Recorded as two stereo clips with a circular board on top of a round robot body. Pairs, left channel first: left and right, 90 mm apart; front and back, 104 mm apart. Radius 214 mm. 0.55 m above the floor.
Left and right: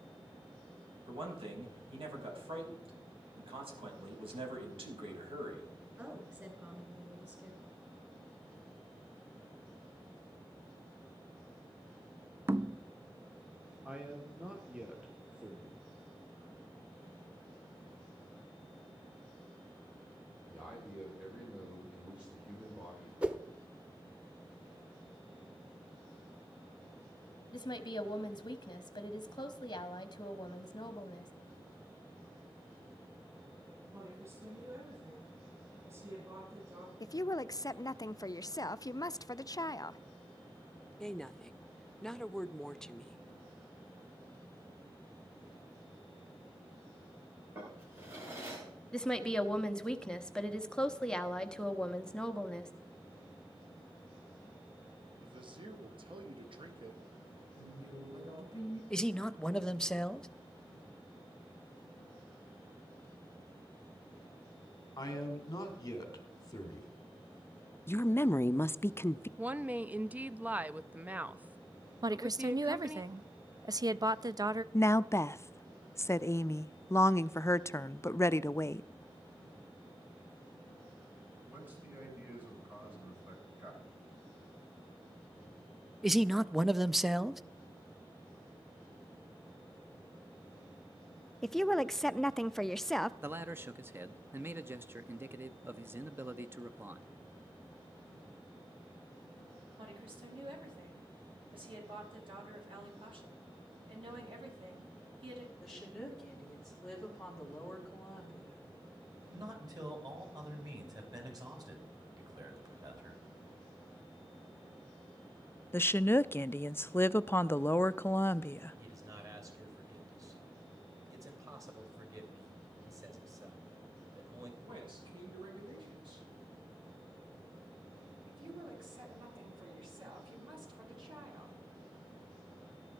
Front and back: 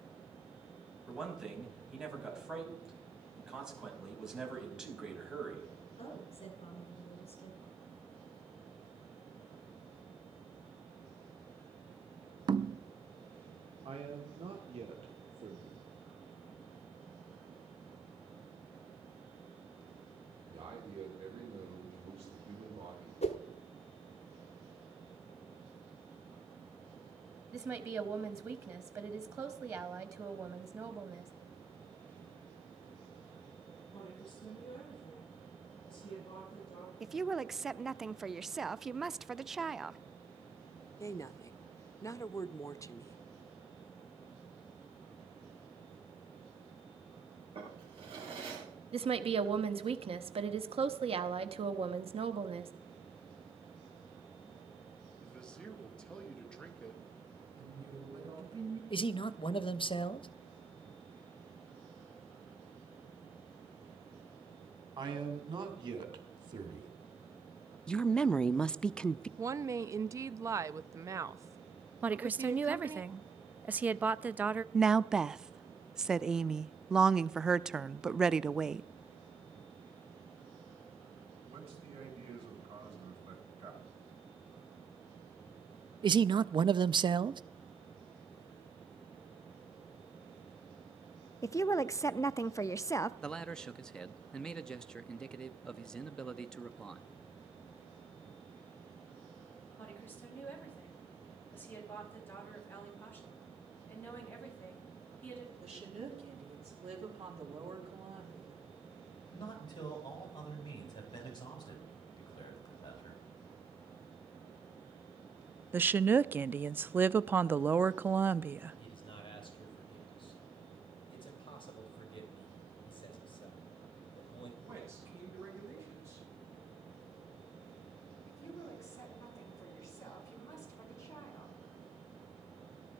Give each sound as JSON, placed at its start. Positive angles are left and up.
{"t": 1.1, "sound": "a man speaking", "azimuth_deg": -95, "distance_m": 5.0}
{"t": 6.0, "sound": "a woman speaking", "azimuth_deg": -25, "distance_m": 3.0}
{"t": 12.5, "sound": "knocking", "azimuth_deg": -145, "distance_m": 0.8}
{"t": 13.8, "sound": "a man speaking", "azimuth_deg": -165, "distance_m": 1.9}
{"t": 20.5, "sound": "a man speaking", "azimuth_deg": -165, "distance_m": 4.0}
{"t": 23.2, "sound": "a whoosh", "azimuth_deg": -15, "distance_m": 0.7}
{"t": 27.5, "sound": "a woman speaking", "azimuth_deg": 120, "distance_m": 1.5}
{"t": 33.9, "sound": "a woman speaking", "azimuth_deg": -35, "distance_m": 9.5}
{"t": 37.0, "sound": "a woman speaking", "azimuth_deg": 95, "distance_m": 0.7}
{"t": 41.0, "sound": "a woman speaking", "azimuth_deg": 10, "distance_m": 1.0}
{"t": 47.5, "sound": "a drawer", "azimuth_deg": -150, "distance_m": 6.5}
{"t": 48.9, "sound": "a woman speaking", "azimuth_deg": 170, "distance_m": 1.3}
{"t": 55.2, "sound": "a man speaking", "azimuth_deg": -80, "distance_m": 2.5}
{"t": 57.6, "sound": "a woman speaking", "azimuth_deg": -135, "distance_m": 8.5}
{"t": 58.9, "sound": "a man speaking", "azimuth_deg": 10, "distance_m": 1.0}
{"t": 65.0, "sound": "a man speaking", "azimuth_deg": 135, "distance_m": 3.0}
{"t": 67.9, "sound": "a woman speaking", "azimuth_deg": 70, "distance_m": 0.7}
{"t": 69.4, "sound": "a woman speaking", "azimuth_deg": -150, "distance_m": 0.8}
{"t": 72.0, "sound": "a woman speaking", "azimuth_deg": -110, "distance_m": 0.7}
{"t": 74.7, "sound": "a woman speaking", "azimuth_deg": 100, "distance_m": 0.6}
{"t": 81.5, "sound": "a man speaking", "azimuth_deg": -160, "distance_m": 8.5}
{"t": 86.0, "sound": "a man speaking", "azimuth_deg": -175, "distance_m": 0.7}
{"t": 91.4, "sound": "a woman speaking", "azimuth_deg": 10, "distance_m": 0.6}
{"t": 93.2, "sound": "a man speaking", "azimuth_deg": -75, "distance_m": 1.0}
{"t": 99.8, "sound": "a woman speaking", "azimuth_deg": -70, "distance_m": 5.5}
{"t": 105.6, "sound": "a woman speaking", "azimuth_deg": 180, "distance_m": 5.5}
{"t": 109.3, "sound": "a man speaking", "azimuth_deg": -45, "distance_m": 5.0}
{"t": 115.7, "sound": "a woman speaking", "azimuth_deg": 125, "distance_m": 0.6}
{"t": 118.8, "sound": "a man speaking", "azimuth_deg": -40, "distance_m": 3.0}
{"t": 124.6, "sound": "a man speaking", "azimuth_deg": -115, "distance_m": 10.0}
{"t": 128.2, "sound": "a woman speaking", "azimuth_deg": -60, "distance_m": 6.0}